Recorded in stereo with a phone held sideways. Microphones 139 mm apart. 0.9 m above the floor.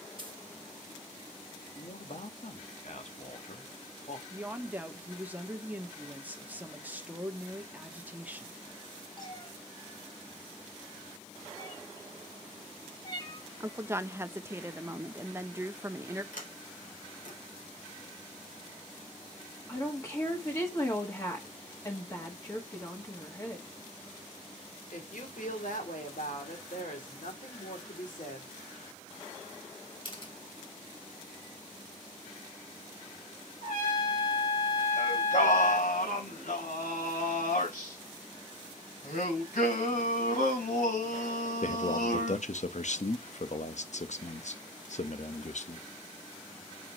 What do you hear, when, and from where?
0.2 s a dropped coin: 35° right (ahead or behind), 1.1 m
1.8 s a man speaking: 55° left (ahead or behind), 1.4 m
4.3 s a woman speaking: 10° right (ahead or behind), 1.3 m
9.2 s a cat meowing: 35° left (ahead or behind), 2.5 m
13.6 s a woman speaking: 20° right (ahead or behind), 0.5 m
16.3 s a sliding door: 75° left (ahead or behind), 3 m
19.7 s a woman speaking: 25° left (ahead or behind), 1.6 m
24.9 s a woman speaking: 75° left (ahead or behind), 2.5 m
30.1 s a camera shutter: 35° left (ahead or behind), 2 m
33.6 s a trumpet: 75° left (ahead or behind), 3.5 m
35.0 s singing: 85° left, 5.5 m
41.6 s a man speaking: 60° left (ahead or behind), 0.7 m